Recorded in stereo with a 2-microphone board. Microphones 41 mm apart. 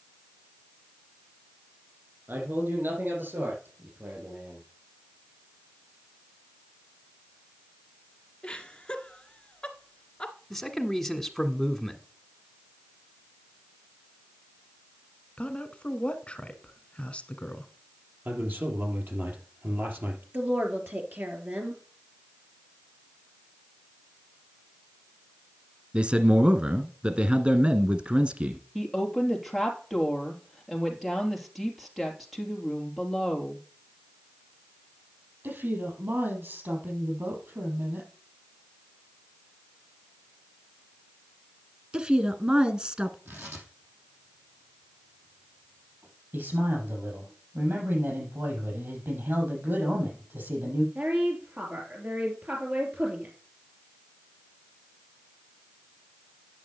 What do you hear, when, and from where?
2.3 s a man speaking: 65° right (ahead or behind), 5 m
8.4 s laughter: 20° left (ahead or behind), 1.8 m
10.5 s a man speaking: 5° left (ahead or behind), 1.3 m
15.4 s a woman speaking: 30° left (ahead or behind), 1.2 m
18.2 s a man speaking: 65° right (ahead or behind), 3.5 m
20.3 s a woman speaking: 55° right (ahead or behind), 3 m
25.9 s a man speaking: 30° right (ahead or behind), 1.4 m
28.8 s a woman speaking: 5° right (ahead or behind), 3 m
35.4 s a woman speaking: 70° right (ahead or behind), 5 m
41.9 s a woman speaking: 25° right (ahead or behind), 1.7 m
43.2 s tearing paper: 65° right (ahead or behind), 3 m
46.3 s a man speaking: 70° right (ahead or behind), 5.5 m
51.0 s a woman speaking: 45° right (ahead or behind), 3 m